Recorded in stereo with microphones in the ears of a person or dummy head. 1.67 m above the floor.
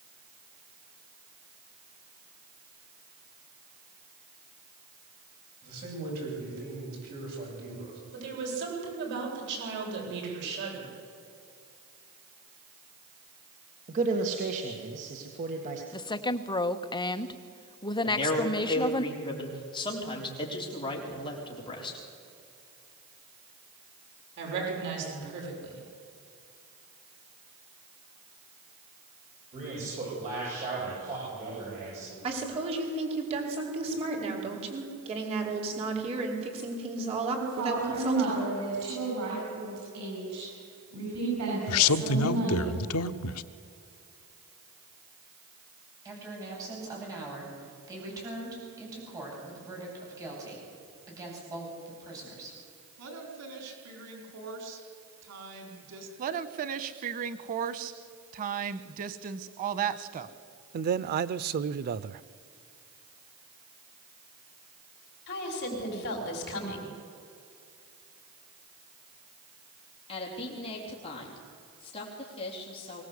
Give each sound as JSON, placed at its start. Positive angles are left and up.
{"t": 5.6, "sound": "a man speaking", "side_deg": -50, "distance_m": 10.0}
{"t": 8.1, "sound": "a woman speaking", "side_deg": -60, "distance_m": 8.5}
{"t": 13.9, "sound": "a man speaking", "side_deg": -40, "distance_m": 2.0}
{"t": 15.9, "sound": "a woman speaking", "side_deg": 25, "distance_m": 1.0}
{"t": 18.0, "sound": "a man speaking", "side_deg": 30, "distance_m": 4.0}
{"t": 24.4, "sound": "a woman speaking", "side_deg": -60, "distance_m": 6.5}
{"t": 29.5, "sound": "a man speaking", "side_deg": -35, "distance_m": 8.5}
{"t": 32.2, "sound": "a woman speaking", "side_deg": -35, "distance_m": 5.0}
{"t": 37.3, "sound": "a woman speaking", "side_deg": -85, "distance_m": 8.5}
{"t": 41.7, "sound": "a man speaking", "side_deg": 80, "distance_m": 0.9}
{"t": 46.0, "sound": "a woman speaking", "side_deg": -15, "distance_m": 9.5}
{"t": 53.0, "sound": "a woman speaking", "side_deg": -80, "distance_m": 5.0}
{"t": 56.2, "sound": "a woman speaking", "side_deg": -35, "distance_m": 1.0}
{"t": 60.7, "sound": "a man speaking", "side_deg": -45, "distance_m": 0.6}
{"t": 65.3, "sound": "a woman speaking", "side_deg": 60, "distance_m": 5.0}
{"t": 70.1, "sound": "a woman speaking", "side_deg": 30, "distance_m": 3.5}